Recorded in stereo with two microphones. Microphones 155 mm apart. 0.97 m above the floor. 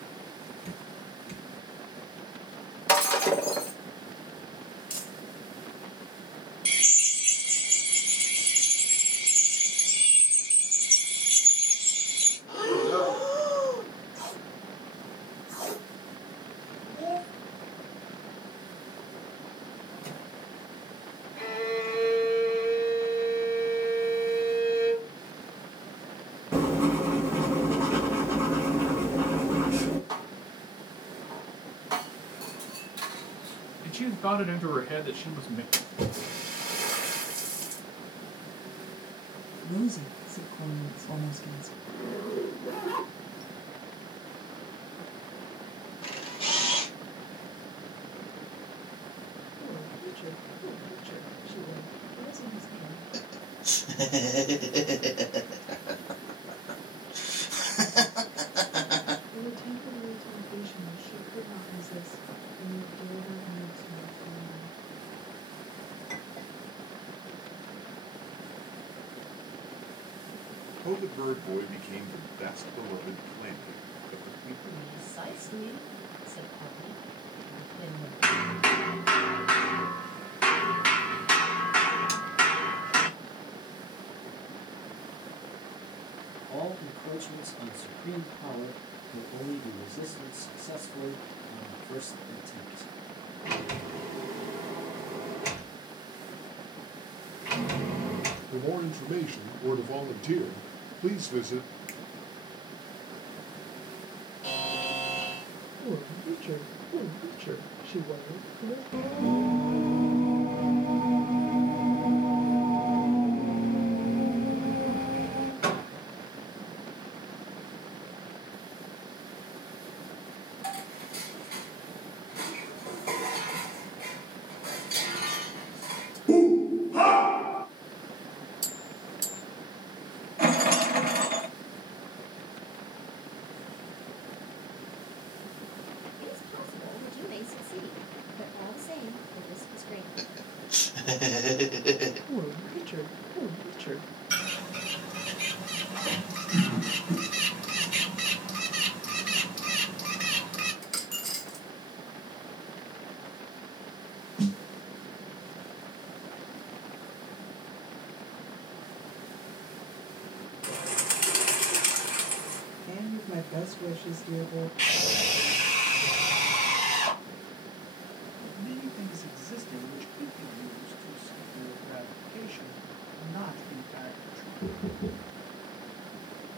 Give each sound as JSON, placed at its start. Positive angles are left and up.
{"t": 0.7, "sound": "dripping", "side_deg": -35, "distance_m": 1.1}
{"t": 2.9, "sound": "breaking glass", "side_deg": 10, "distance_m": 0.8}
{"t": 4.9, "sound": "crumpling", "side_deg": 60, "distance_m": 0.6}
{"t": 6.7, "sound": "a drill", "side_deg": -35, "distance_m": 0.7}
{"t": 12.5, "sound": "breathing", "side_deg": 25, "distance_m": 0.5}
{"t": 14.2, "sound": "tape being pulled", "side_deg": 15, "distance_m": 0.6}
{"t": 16.9, "sound": "a child speaking", "side_deg": -15, "distance_m": 0.8}
{"t": 20.0, "sound": "a microwave", "side_deg": -65, "distance_m": 1.2}
{"t": 21.4, "sound": "a violin", "side_deg": 70, "distance_m": 1.0}
{"t": 26.5, "sound": "writing", "side_deg": -15, "distance_m": 0.7}
{"t": 30.1, "sound": "dishes clattering", "side_deg": -25, "distance_m": 0.6}
{"t": 33.8, "sound": "a man speaking", "side_deg": 10, "distance_m": 1.1}
{"t": 35.7, "sound": "a splash", "side_deg": -65, "distance_m": 1.0}
{"t": 39.6, "sound": "a woman speaking", "side_deg": 55, "distance_m": 1.3}
{"t": 41.9, "sound": "a zipper", "side_deg": 20, "distance_m": 0.8}
{"t": 46.0, "sound": "a camera shutter", "side_deg": 35, "distance_m": 0.6}
{"t": 49.6, "sound": "a woman speaking", "side_deg": 40, "distance_m": 0.9}
{"t": 53.1, "sound": "laughter", "side_deg": 20, "distance_m": 0.7}
{"t": 59.3, "sound": "a woman speaking", "side_deg": 20, "distance_m": 1.0}
{"t": 66.1, "sound": "a clink", "side_deg": -45, "distance_m": 0.9}
{"t": 70.8, "sound": "a man speaking", "side_deg": -70, "distance_m": 0.6}
{"t": 74.7, "sound": "a woman speaking", "side_deg": -15, "distance_m": 1.4}
{"t": 78.2, "sound": "hammering", "side_deg": 10, "distance_m": 0.6}
{"t": 82.1, "sound": "tapping", "side_deg": -80, "distance_m": 1.3}
{"t": 86.5, "sound": "a man speaking", "side_deg": 0, "distance_m": 1.3}
{"t": 93.4, "sound": "a sliding door", "side_deg": -20, "distance_m": 1.4}
{"t": 98.5, "sound": "a man speaking", "side_deg": -55, "distance_m": 0.5}
{"t": 101.9, "sound": "a finger snap", "side_deg": 55, "distance_m": 0.5}
{"t": 104.4, "sound": "a buzzer", "side_deg": 50, "distance_m": 0.7}
{"t": 105.8, "sound": "a woman speaking", "side_deg": -50, "distance_m": 0.6}
{"t": 108.9, "sound": "singing", "side_deg": -55, "distance_m": 1.4}
{"t": 115.6, "sound": "a door slam", "side_deg": -80, "distance_m": 1.3}
{"t": 120.6, "sound": "dishes clattering", "side_deg": -85, "distance_m": 1.2}
{"t": 126.3, "sound": "a shout", "side_deg": 10, "distance_m": 1.0}
{"t": 128.6, "sound": "a bell", "side_deg": -20, "distance_m": 1.0}
{"t": 130.4, "sound": "a rattle", "side_deg": -65, "distance_m": 0.6}
{"t": 136.2, "sound": "a woman speaking", "side_deg": 65, "distance_m": 0.7}
{"t": 140.2, "sound": "laughter", "side_deg": 5, "distance_m": 0.7}
{"t": 142.3, "sound": "a woman speaking", "side_deg": 0, "distance_m": 0.5}
{"t": 144.3, "sound": "a bird", "side_deg": -5, "distance_m": 1.3}
{"t": 150.8, "sound": "a dropped coin", "side_deg": 0, "distance_m": 0.6}
{"t": 154.4, "sound": "a snare drum", "side_deg": 0, "distance_m": 0.6}
{"t": 160.6, "sound": "a bird", "side_deg": 55, "distance_m": 0.9}
{"t": 162.9, "sound": "a woman speaking", "side_deg": -45, "distance_m": 0.7}
{"t": 164.8, "sound": "a scream", "side_deg": 45, "distance_m": 1.1}
{"t": 168.4, "sound": "a man speaking", "side_deg": -50, "distance_m": 0.7}
{"t": 174.6, "sound": "knocking", "side_deg": 85, "distance_m": 0.5}